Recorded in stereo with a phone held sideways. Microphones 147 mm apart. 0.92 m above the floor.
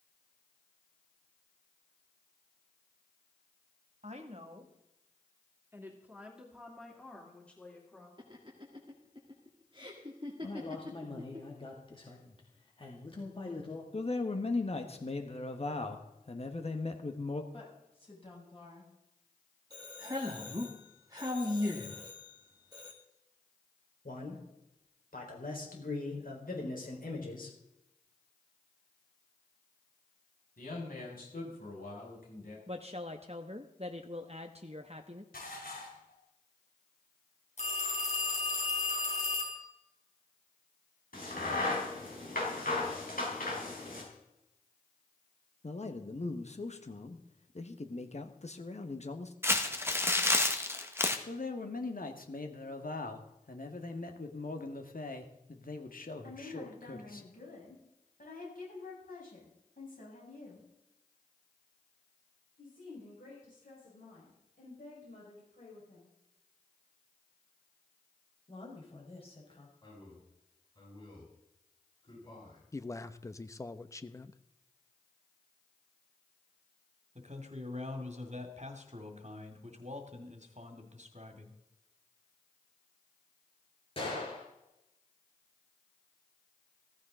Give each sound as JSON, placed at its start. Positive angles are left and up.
{"t": 4.0, "sound": "a woman speaking", "side_deg": -50, "distance_m": 2.0}
{"t": 8.2, "sound": "laughter", "side_deg": -35, "distance_m": 1.9}
{"t": 10.4, "sound": "a man speaking", "side_deg": 35, "distance_m": 2.0}
{"t": 13.9, "sound": "a man speaking", "side_deg": 45, "distance_m": 1.4}
{"t": 17.5, "sound": "a woman speaking", "side_deg": 40, "distance_m": 6.5}
{"t": 19.7, "sound": "a man speaking", "side_deg": -25, "distance_m": 1.5}
{"t": 24.1, "sound": "a man speaking", "side_deg": 75, "distance_m": 4.0}
{"t": 30.6, "sound": "a man speaking", "side_deg": 80, "distance_m": 6.5}
{"t": 32.7, "sound": "a woman speaking", "side_deg": -45, "distance_m": 0.9}
{"t": 35.3, "sound": "dishes clattering", "side_deg": 85, "distance_m": 3.0}
{"t": 37.6, "sound": "a phone ringing", "side_deg": 50, "distance_m": 4.5}
{"t": 41.1, "sound": "a crack", "side_deg": 80, "distance_m": 5.5}
{"t": 45.6, "sound": "a man speaking", "side_deg": 50, "distance_m": 1.4}
{"t": 49.4, "sound": "crumpling", "side_deg": -15, "distance_m": 1.3}
{"t": 51.3, "sound": "a man speaking", "side_deg": 75, "distance_m": 1.8}
{"t": 56.2, "sound": "a woman speaking", "side_deg": 75, "distance_m": 7.0}
{"t": 62.6, "sound": "a woman speaking", "side_deg": 65, "distance_m": 5.0}
{"t": 68.5, "sound": "a woman speaking", "side_deg": 40, "distance_m": 4.5}
{"t": 69.8, "sound": "a man speaking", "side_deg": 35, "distance_m": 9.5}
{"t": 72.7, "sound": "a man speaking", "side_deg": 20, "distance_m": 0.7}
{"t": 77.2, "sound": "a man speaking", "side_deg": -50, "distance_m": 2.0}
{"t": 84.0, "sound": "a gunshot", "side_deg": 40, "distance_m": 4.5}